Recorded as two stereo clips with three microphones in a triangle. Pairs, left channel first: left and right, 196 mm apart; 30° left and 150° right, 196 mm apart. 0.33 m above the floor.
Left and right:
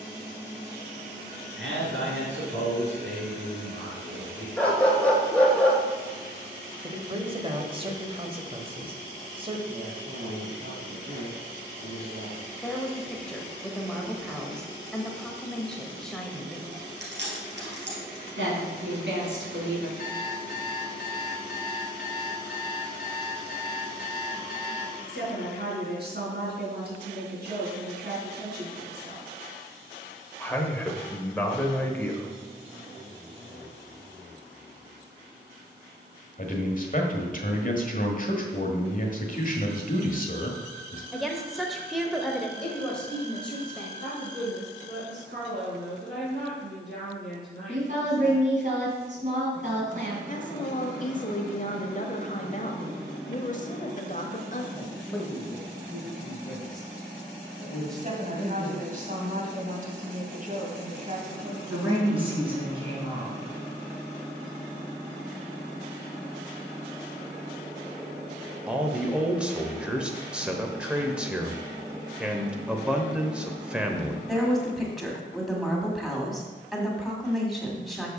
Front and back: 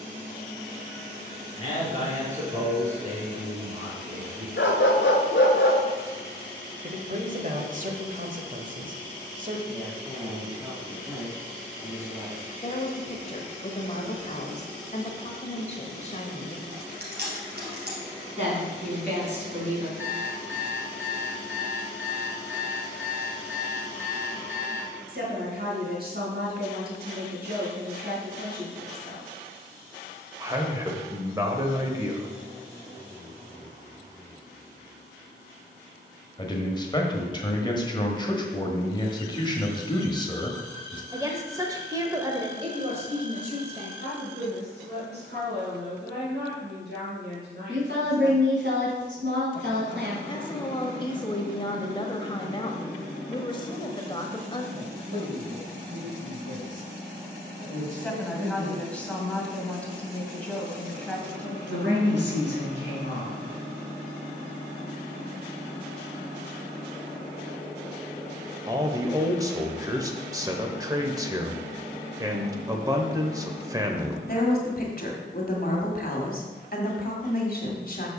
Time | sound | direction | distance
1.6 | a man speaking | 100° right | 3.5 m
4.6 | a dog barking | 10° left | 1.6 m
6.8 | a man speaking | 140° right | 1.2 m
9.7 | a man speaking | 75° right | 1.8 m
12.6 | a woman speaking | 5° left | 1.3 m
16.7 | chewing | 115° right | 2.5 m
18.4 | a woman speaking | 95° right | 3 m
20.0 | an alarm clock | 130° left | 2.5 m
25.1 | a woman speaking | 120° right | 3 m
30.4 | a man speaking | 160° left | 1.2 m
36.4 | a man speaking | 85° left | 1.3 m
41.1 | a woman speaking | straight behind | 0.8 m
42.6 | a woman speaking | 175° left | 1.5 m
44.0 | a woman speaking | 120° right | 3 m
47.7 | a woman speaking | 135° right | 2.5 m
50.3 | a woman speaking | 80° left | 1.1 m
54.7 | a man speaking | 175° left | 2.5 m
58.0 | a woman speaking | 50° right | 2.5 m
61.7 | a woman speaking | 150° right | 3.5 m
68.7 | a man speaking | 165° right | 0.8 m
74.3 | a woman speaking | straight ahead | 1.9 m